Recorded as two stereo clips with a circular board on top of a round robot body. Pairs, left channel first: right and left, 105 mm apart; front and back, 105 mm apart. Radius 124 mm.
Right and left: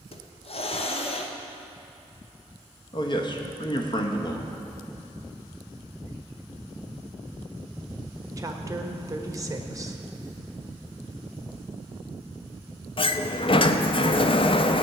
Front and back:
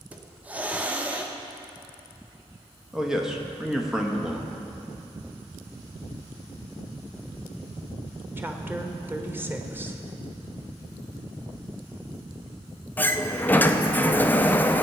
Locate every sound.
0.1 s a hiss: 105° right, 1.1 m
2.9 s a man speaking: 95° right, 1.2 m
8.4 s a woman speaking: 125° left, 1.3 m
13.0 s a sliding door: 70° right, 0.7 m